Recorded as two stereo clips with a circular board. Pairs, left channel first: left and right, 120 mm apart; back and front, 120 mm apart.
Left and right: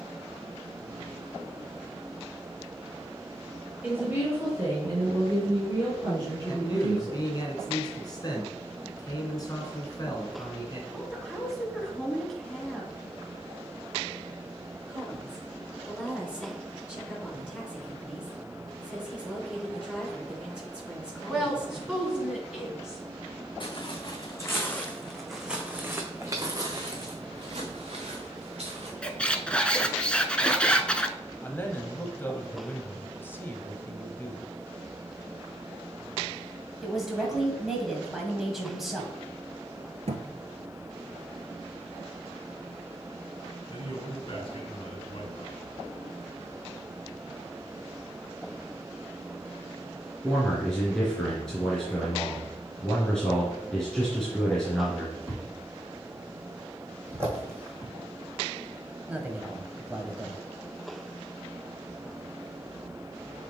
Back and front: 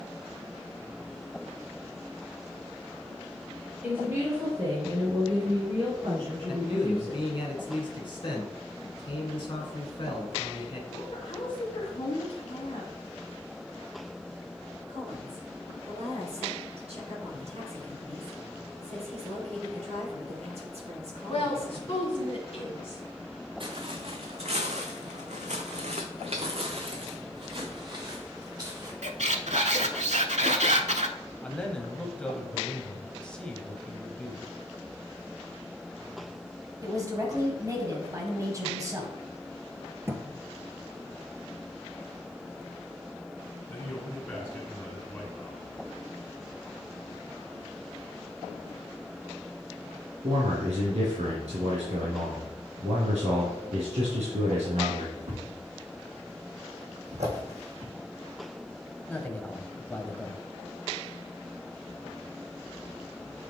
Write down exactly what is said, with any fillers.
It's a beautiful thing, and it will give me real pleasure to and news being at its least extent, came and softly fell upon the head. How is it their home cab? Collins, the lad I sent to check up on the taxi companies, says he's locating a driver that answered Sprint's call. Well, supposing it is. Lennon looked out of the window to see what he would do. It was directly negative by the Major himself. Then he opened the basket and let it away. Warner is indifferent to what is going on. One result is just as good as another. Nothing at all, replied the girl.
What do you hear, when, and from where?
3.8 s a woman speaking: 45° right, 1.5 m; by 7.3 s 40° right, 4 m
6.5 s a man speaking: 140° left, 2 m
10.9 s a woman speaking: straight behind, 1.9 m
14.9 s a woman speaking: 10° right, 3 m
21.3 s a woman speaking: 175° right, 2.0 m
23.6 s footsteps: 40° left, 1.5 m; by 28.9 s 60° right, 2.5 m
29.0 s a squeak: 10° left, 0.6 m
31.4 s a man speaking: 110° left, 1.0 m
36.8 s a woman speaking: 5° right, 1.7 m
40.1 s a thud: 70° right, 0.8 m
43.7 s a man speaking: 115° left, 2.5 m
50.2 s a man speaking: 5° left, 3 m
55.3 s a thud: 20° right, 3 m
59.1 s a man speaking: 135° right, 0.9 m